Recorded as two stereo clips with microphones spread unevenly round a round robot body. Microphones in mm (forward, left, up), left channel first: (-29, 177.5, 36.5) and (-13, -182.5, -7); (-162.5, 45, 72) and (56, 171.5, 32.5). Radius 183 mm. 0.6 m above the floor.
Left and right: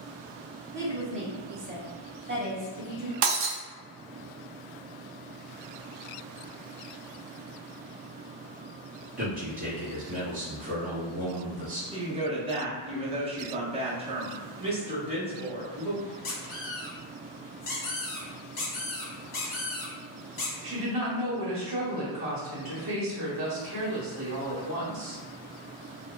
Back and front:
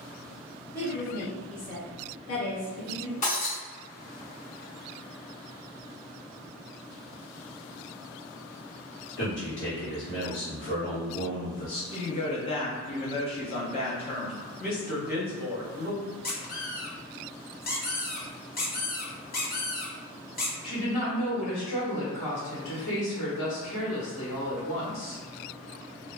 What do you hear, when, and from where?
0.7 s a woman speaking: 20° right, 0.8 m; by 3.1 s 140° right, 1.3 m
3.2 s breaking glass: 80° right, 0.6 m
9.2 s a man speaking: 130° right, 1.4 m
11.9 s a woman speaking: 95° right, 0.6 m
14.6 s a woman speaking: 130° right, 1.1 m
16.2 s a squeak: 155° left, 0.7 m
20.6 s a woman speaking: 135° right, 1.2 m